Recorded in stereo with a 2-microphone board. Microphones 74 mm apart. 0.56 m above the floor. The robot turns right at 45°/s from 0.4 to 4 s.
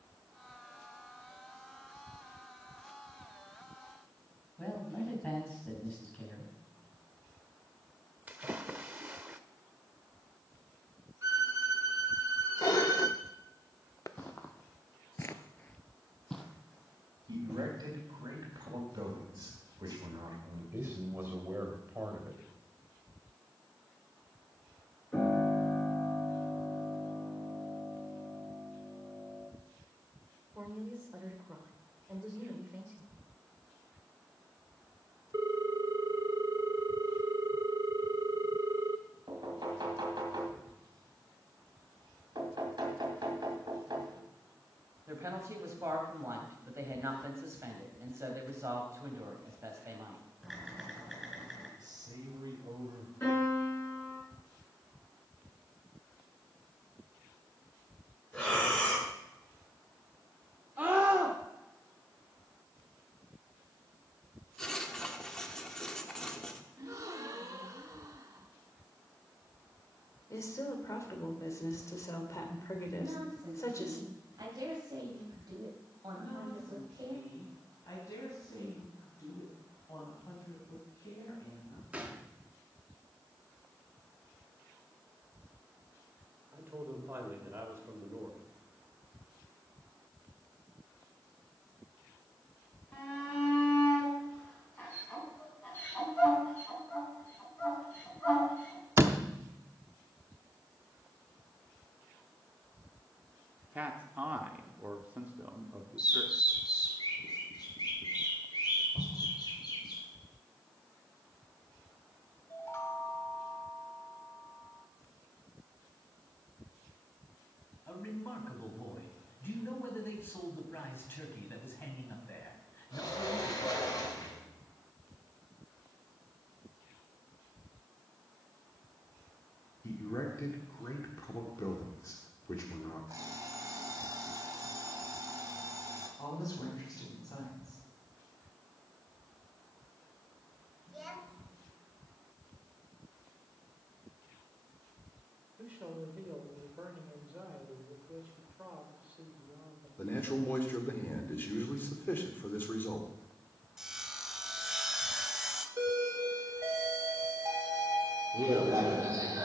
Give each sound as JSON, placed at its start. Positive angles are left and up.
{"t": 4.6, "sound": "a man speaking", "side_deg": 15, "distance_m": 4.5}
{"t": 8.3, "sound": "a splash", "side_deg": -20, "distance_m": 0.5}
{"t": 11.2, "sound": "a violin", "side_deg": -40, "distance_m": 5.0}
{"t": 12.6, "sound": "dishes clattering", "side_deg": 50, "distance_m": 0.6}
{"t": 14.2, "sound": "footsteps", "side_deg": 20, "distance_m": 1.5}
{"t": 17.3, "sound": "a man speaking", "side_deg": -70, "distance_m": 2.5}
{"t": 20.7, "sound": "a man speaking", "side_deg": -35, "distance_m": 2.5}
{"t": 25.1, "sound": "a piano", "side_deg": 25, "distance_m": 5.5}
{"t": 30.6, "sound": "a woman speaking", "side_deg": -25, "distance_m": 2.0}
{"t": 35.3, "sound": "a ringtone", "side_deg": -50, "distance_m": 0.7}
{"t": 39.3, "sound": "knocking", "side_deg": -80, "distance_m": 2.5}
{"t": 45.1, "sound": "a woman speaking", "side_deg": -40, "distance_m": 3.0}
{"t": 50.4, "sound": "typing on a keyboard", "side_deg": 0, "distance_m": 4.0}
{"t": 51.8, "sound": "a man speaking", "side_deg": -70, "distance_m": 3.0}
{"t": 53.2, "sound": "a piano", "side_deg": 35, "distance_m": 7.5}
{"t": 58.3, "sound": "breathing", "side_deg": 15, "distance_m": 4.5}
{"t": 60.8, "sound": "a scream", "side_deg": -25, "distance_m": 1.3}
{"t": 64.6, "sound": "writing", "side_deg": 10, "distance_m": 1.2}
{"t": 66.8, "sound": "a gasp", "side_deg": -45, "distance_m": 1.1}
{"t": 70.3, "sound": "a woman speaking", "side_deg": 45, "distance_m": 2.0}
{"t": 73.0, "sound": "a woman speaking", "side_deg": -55, "distance_m": 2.5}
{"t": 76.2, "sound": "a woman speaking", "side_deg": 45, "distance_m": 3.5}
{"t": 81.9, "sound": "a gunshot", "side_deg": -20, "distance_m": 1.1}
{"t": 86.5, "sound": "a man speaking", "side_deg": -35, "distance_m": 2.5}
{"t": 92.9, "sound": "a shout", "side_deg": 25, "distance_m": 5.0}
{"t": 99.0, "sound": "a door slam", "side_deg": -35, "distance_m": 0.7}
{"t": 103.8, "sound": "a man speaking", "side_deg": -25, "distance_m": 1.0}
{"t": 106.0, "sound": "a bird", "side_deg": 65, "distance_m": 3.0}
{"t": 109.0, "sound": "an explosion", "side_deg": -5, "distance_m": 2.0}
{"t": 112.5, "sound": "a chime", "side_deg": 35, "distance_m": 0.7}
{"t": 117.9, "sound": "a man speaking", "side_deg": 30, "distance_m": 3.0}
{"t": 122.9, "sound": "a sliding door", "side_deg": 60, "distance_m": 3.5}
{"t": 129.8, "sound": "a man speaking", "side_deg": 45, "distance_m": 1.3}
{"t": 133.1, "sound": "an alarm clock", "side_deg": -45, "distance_m": 2.0}
{"t": 136.2, "sound": "a woman speaking", "side_deg": 55, "distance_m": 4.0}
{"t": 140.9, "sound": "a child speaking", "side_deg": 0, "distance_m": 2.5}
{"t": 145.6, "sound": "a man speaking", "side_deg": -20, "distance_m": 2.5}
{"t": 150.0, "sound": "a man speaking", "side_deg": 30, "distance_m": 1.7}
{"t": 153.8, "sound": "sawing", "side_deg": -10, "distance_m": 0.9}
{"t": 155.8, "sound": "a doorbell", "side_deg": -45, "distance_m": 2.5}